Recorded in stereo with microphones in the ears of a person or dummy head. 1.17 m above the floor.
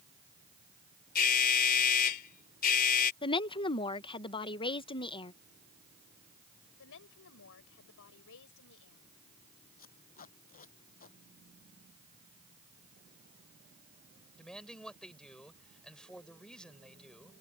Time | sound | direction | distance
1.1 | an alarm | 45° left (ahead or behind) | ?
3.2 | a woman speaking | 25° left (ahead or behind) | ?
6.8 | a woman speaking | 75° left (ahead or behind) | ?
9.8 | tape being pulled | 45° left (ahead or behind) | ?
14.4 | a man speaking | 5° left (ahead or behind) | ?